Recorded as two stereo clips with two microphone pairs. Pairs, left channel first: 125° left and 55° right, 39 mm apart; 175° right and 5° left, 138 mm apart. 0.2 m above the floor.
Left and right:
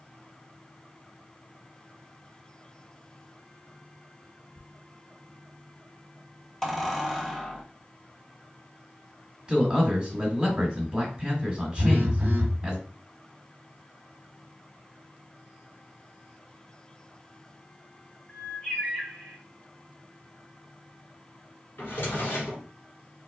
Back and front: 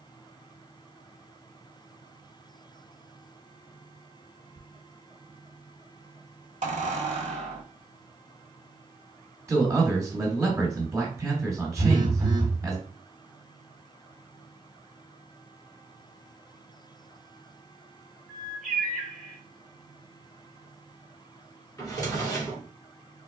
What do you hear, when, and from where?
4.6 s a squeak: 40° left, 0.6 m
9.5 s a man speaking: 20° right, 1.7 m
11.8 s a phone buzzing: 35° right, 1.2 m
18.3 s a bird: 90° left, 1.4 m
21.8 s a drawer: 120° left, 1.3 m